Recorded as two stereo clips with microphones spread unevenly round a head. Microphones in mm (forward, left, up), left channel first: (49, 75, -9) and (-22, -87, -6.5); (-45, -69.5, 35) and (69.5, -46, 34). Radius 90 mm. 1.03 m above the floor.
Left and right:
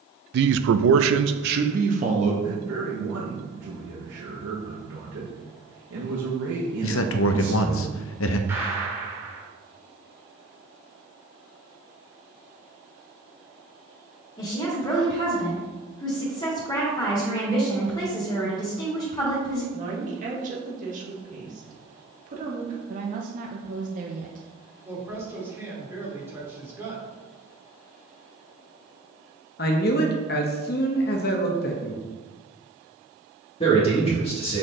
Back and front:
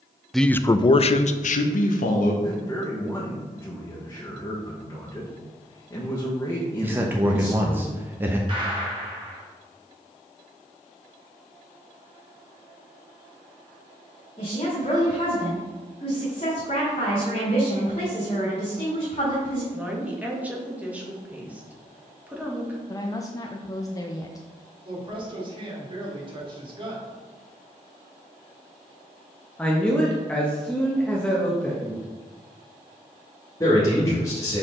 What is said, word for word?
These proportions should be followed. At the very light, Julia assured her, undaunted, and was arrayed He in set to work at once. smooth. It had She has a brilliant husband whose success gratifies her ambition and places her in a distinguished public position. Line the edge of the dish with paste. Put on the... But I must not repose there yet. Well, Presto's hand barely touched his gun. I knew it as soon as I looked at you. Very dangerous, to say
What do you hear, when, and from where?
0.3 s a man speaking: 80° right, 0.5 m; by 2.3 s 175° right, 1.1 m
2.4 s a man speaking: 100° right, 1.3 m
6.8 s a man speaking: 90° left, 0.6 m
8.5 s a gunshot: 35° right, 2.5 m
14.4 s a woman speaking: 130° left, 1.6 m
19.7 s a woman speaking: 65° right, 1.8 m
22.9 s a woman speaking: 125° right, 0.6 m
24.9 s a woman speaking: 35° right, 2.5 m
29.6 s a man speaking: 110° left, 0.7 m
33.6 s a man speaking: 125° left, 1.7 m